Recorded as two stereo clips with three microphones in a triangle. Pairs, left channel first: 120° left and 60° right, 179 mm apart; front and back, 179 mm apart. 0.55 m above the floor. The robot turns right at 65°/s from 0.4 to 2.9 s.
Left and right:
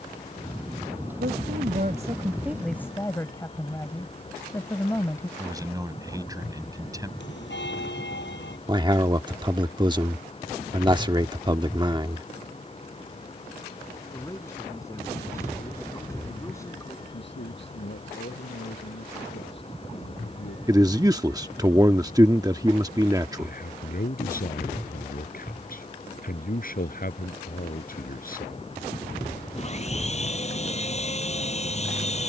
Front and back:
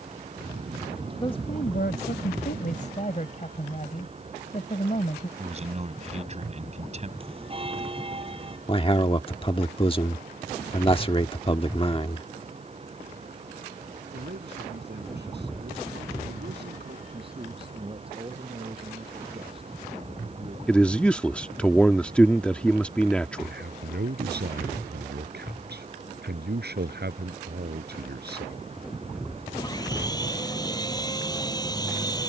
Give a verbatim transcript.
Those fine words so completely staggered Captain Wragge that for the moment there was a note of hatred and contempt. Why harrow up the public bosom and lacerate the public mind? The latest events It is useless to warn the student that he must be natural. I have no desire on your account, and you shall have them all to yourself.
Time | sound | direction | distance
1.2 | a woman speaking | 65° right | ?
5.4 | a man speaking | 130° right | ?
7.2 | a bell | 120° left | ?
8.7 | a man speaking | 20° right | ?
14.1 | a man speaking | 165° right | ?
17.1 | a man speaking | 120° left | ?
20.7 | a man speaking | 70° right | ?
23.4 | a man speaking | 155° left | ?
29.6 | sawing | 70° left | ?